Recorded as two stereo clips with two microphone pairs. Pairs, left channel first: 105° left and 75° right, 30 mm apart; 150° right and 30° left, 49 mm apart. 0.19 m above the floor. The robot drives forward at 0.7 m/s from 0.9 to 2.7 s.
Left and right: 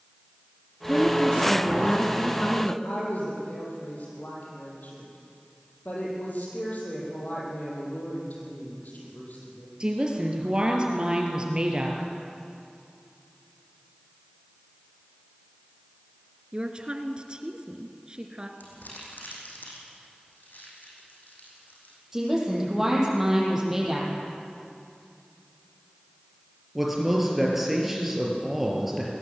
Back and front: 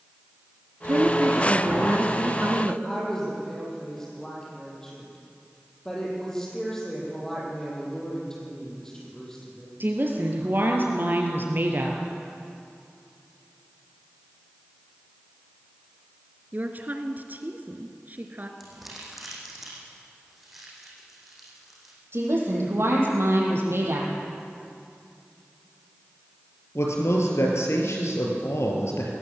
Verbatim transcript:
Really fascinating. Now, if you I mean, I was the pale faced, black haired chick, but it was scarcely a polite way of alluring to me, Mister Brewster He Davis. listened. Warren's mind was made up. "You're trying to tease me," she cried. He listened. Warren's mind was made up. What's most vexatious of all is to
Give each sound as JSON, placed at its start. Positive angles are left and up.
{"t": 0.8, "sound": "a woman speaking", "azimuth_deg": 40, "distance_m": 2.5}
{"t": 2.8, "sound": "a woman speaking", "azimuth_deg": 135, "distance_m": 7.0}
{"t": 9.8, "sound": "a woman speaking", "azimuth_deg": -10, "distance_m": 3.5}
{"t": 16.5, "sound": "a woman speaking", "azimuth_deg": -15, "distance_m": 2.0}
{"t": 18.6, "sound": "crumpling", "azimuth_deg": 120, "distance_m": 5.5}
{"t": 22.1, "sound": "a woman speaking", "azimuth_deg": 5, "distance_m": 6.5}
{"t": 26.8, "sound": "a man speaking", "azimuth_deg": -155, "distance_m": 4.5}